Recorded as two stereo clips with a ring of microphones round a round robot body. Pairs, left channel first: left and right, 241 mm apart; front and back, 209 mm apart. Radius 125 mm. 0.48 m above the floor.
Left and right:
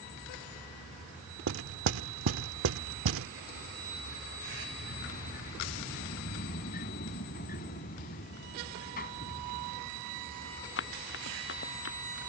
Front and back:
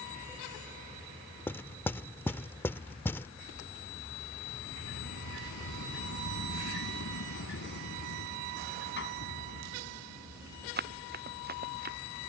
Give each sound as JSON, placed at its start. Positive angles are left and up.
{"t": 1.5, "sound": "knocking", "azimuth_deg": -80}
{"t": 4.4, "sound": "a sliding door", "azimuth_deg": 35}
{"t": 10.8, "sound": "running footsteps", "azimuth_deg": 135}